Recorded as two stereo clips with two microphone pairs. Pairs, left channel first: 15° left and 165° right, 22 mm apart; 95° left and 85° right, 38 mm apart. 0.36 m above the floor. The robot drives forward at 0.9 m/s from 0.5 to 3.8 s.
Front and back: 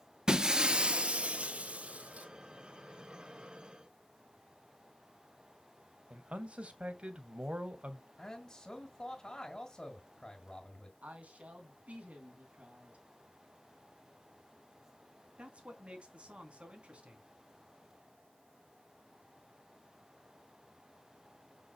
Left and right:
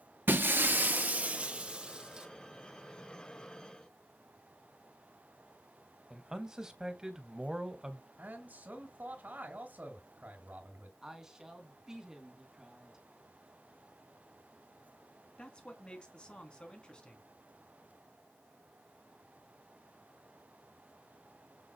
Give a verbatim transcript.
An unsuspected moral ab- And so thought I also, cried Robin Hood. I shall beat him, he cried. That's what makes the song so interesting.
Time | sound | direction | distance
0.3 | breaking glass | 110° right | 1.0 m
6.1 | a man speaking | 160° right | 2 m
8.2 | a man speaking | 45° right | 2.5 m
11.0 | a woman speaking | 165° right | 3.5 m
15.4 | a man speaking | 155° left | 3.5 m